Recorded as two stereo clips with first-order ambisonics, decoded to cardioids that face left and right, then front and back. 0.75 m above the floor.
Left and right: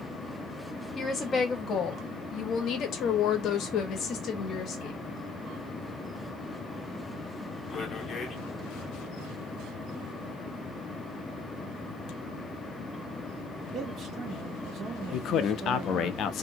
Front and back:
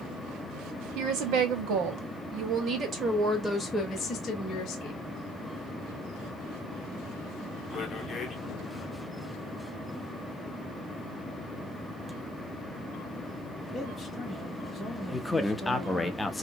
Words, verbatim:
Here is a bag of gold. You will need it to reward those who have assisted in your escape. Clear to engage. You couldn't operate outside.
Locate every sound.
0.9 s a woman speaking: 160° left, 1.6 m; by 5.0 s 40° left, 1.2 m
7.7 s a man speaking: 35° left, 1.0 m
13.6 s a man speaking: 80° right, 1.1 m
15.1 s a man speaking: 75° left, 0.5 m